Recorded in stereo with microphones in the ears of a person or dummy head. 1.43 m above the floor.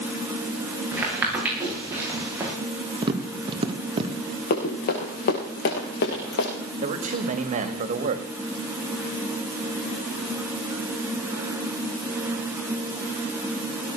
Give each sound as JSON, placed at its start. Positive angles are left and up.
{"t": 0.9, "sound": "footsteps", "side_deg": -10, "distance_m": 9.0}
{"t": 3.0, "sound": "tapping", "side_deg": -30, "distance_m": 2.5}
{"t": 4.5, "sound": "running footsteps", "side_deg": 55, "distance_m": 7.0}
{"t": 6.8, "sound": "a man speaking", "side_deg": -40, "distance_m": 2.0}